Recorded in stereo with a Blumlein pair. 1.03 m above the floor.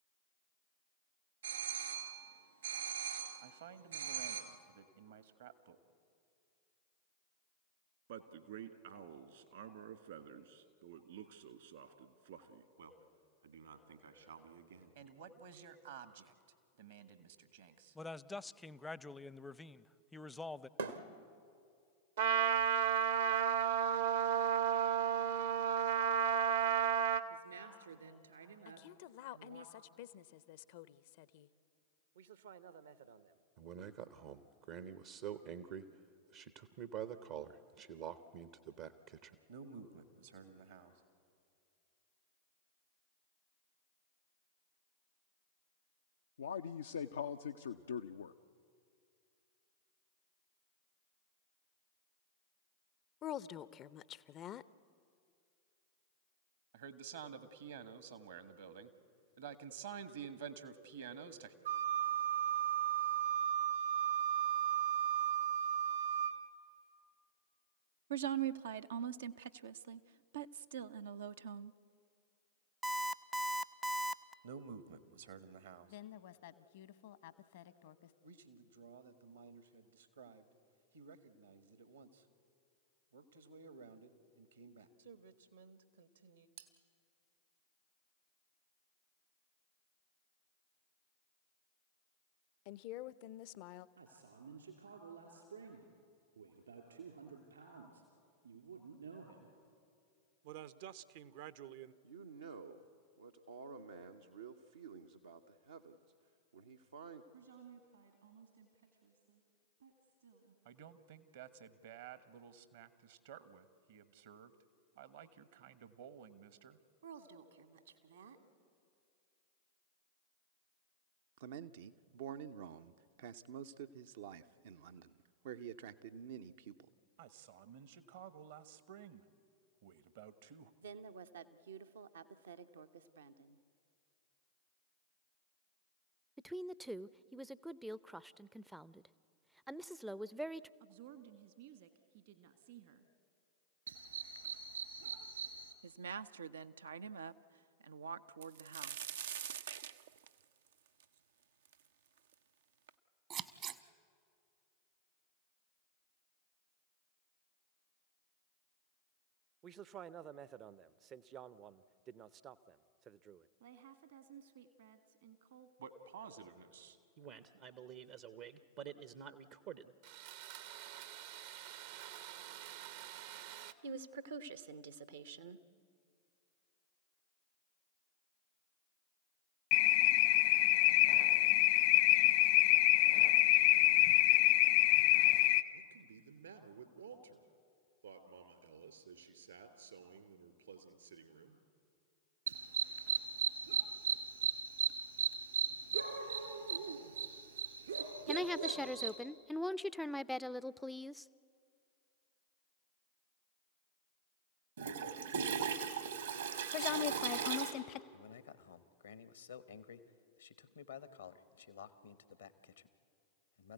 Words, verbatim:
I find a memorandum of it in my scrapbook. But the great owl's armor of feathers, though it looks so soft and fluffy. Well, I do not think I shall be again. And what was your object? Demanded Mister Jenks. But as dusk came gradually in the ravine, he resolved that... His master then tied him up. I can't allow any such business as this, Cody, said he. We shall try another method on them. And when I got home, Granny was so angry that she took me by the collar and she locked me into the back kitchen. No movement was heard in the house. Why do you say politics are dirty work? Girls don't care much for that. I heard the sound of a piano somewhere in the building, and I consigned the inventor of pianos to... Rajan replied almost impetuously, but still in a low tone. No movement was heard in the house. Then there was that beautiful, apathetic Dorcas. Reaching the drawer that the miners had described, he recognized it at once, worked his way around it, and came back. Sir Richmond continued. And here within the smile, I saw him in Chicago last spring. Weighed about two hundred pounds. You wouldn't know him. But as dusk came gradually in... You know what are a man's real feelings about the heavens when he finds... Rajan replied almost impetuously, but still... I don't think that's a bad little smack to start with, he observed. I like your kind of bowling, mister. Girls don't care much for that. Clementi, born in Rome, passed most of his life in London, where he attracted many pupils. I saw him in Chicago last spring. Weighed about two. Then there was that beautiful, apathetic Dorcas Brandon. Between the two, he was a good deal crushed and confounded. And Missus Lowe was very... Tr- Absorbed in his music, he did not see her. His master then tied him up and walked toward the house. We shall try another method on them, since Jan one did not stop them, said the druid. Lay half a dozen sweetbreads in cold... What positiveness? He went, I believe, as a Whig, but it is not recorded. He was precocious in dissipation. What can be the matter with Walter? Thought Mama Ellis as she sat sewing in her pleasant sitting room. Can I have the shutters open? And won't you turn my bed a little, please? Rajan replied almost impet- When I got home, Granny was so angry that she took me by the collar and she locked me into the back kitchen. And Mother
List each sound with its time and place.
1.4 s a doorbell: 65° right, 2.5 m
3.4 s a woman speaking: 60° right, 1.3 m
8.1 s a man speaking: 60° right, 1.7 m
12.8 s a man speaking: 70° right, 2 m
14.9 s a man speaking: 60° right, 1.4 m
17.9 s a man speaking: 5° left, 0.7 m
20.8 s a thud: 70° right, 1.3 m
22.2 s a trumpet: 60° right, 1.0 m
27.3 s a woman speaking: 70° right, 2.5 m
28.6 s a woman speaking: 50° left, 0.7 m
32.1 s a man speaking: 60° right, 1.0 m
33.6 s a man speaking: 45° right, 0.8 m
39.5 s a man speaking: 70° right, 1.6 m
46.4 s a man speaking: 70° left, 0.5 m
53.2 s a woman speaking: 30° left, 0.6 m
56.7 s a man speaking: 60° right, 1.4 m
61.6 s a flute: 65° right, 1.8 m
68.1 s a woman speaking: 60° right, 0.5 m
72.8 s an alarm clock: 10° right, 0.7 m
74.4 s a man speaking: 60° right, 1.3 m
75.9 s a woman speaking: 55° left, 1.0 m
78.2 s a man speaking: 70° right, 1.6 m
85.0 s a woman speaking: 65° right, 1.3 m
86.6 s cutlery clinking: 55° right, 1.3 m
92.7 s a woman speaking: 45° left, 0.6 m
94.0 s a man speaking: 70° right, 3 m
100.4 s a man speaking: 50° right, 0.7 m
102.0 s a man speaking: 70° right, 0.8 m
107.3 s a woman speaking: 70° right, 2 m
110.7 s a man speaking: 55° right, 1.2 m
117.0 s a woman speaking: 70° right, 1.9 m
121.4 s a man speaking: 55° right, 0.7 m
127.2 s a man speaking: 55° right, 1.1 m
130.8 s a woman speaking: 65° right, 0.9 m
136.4 s a woman speaking: 5° right, 0.6 m
140.8 s a woman speaking: 55° right, 1.4 m
143.9 s a dog barking: 70° right, 2.5 m
145.8 s a woman speaking: 70° right, 0.5 m
148.4 s a crack: 60° right, 0.5 m
153.3 s scissors: 30° right, 0.9 m
159.6 s a man speaking: 30° right, 0.6 m
163.6 s a woman speaking: 60° right, 1.5 m
165.8 s a man speaking: 65° right, 1.6 m
167.2 s a man speaking: 45° right, 0.8 m
170.0 s sawing: 50° right, 0.8 m
173.8 s a woman speaking: 60° right, 0.9 m
179.7 s an alarm: 50° left, 0.9 m
185.7 s a man speaking: 65° right, 2.5 m
192.5 s a dog barking: 70° right, 2.5 m
198.3 s a woman speaking: straight ahead, 0.5 m
204.8 s a toilet flushing: 65° right, 1.6 m
206.7 s a woman speaking: 40° left, 0.7 m
208.1 s a man speaking: 70° left, 1.1 m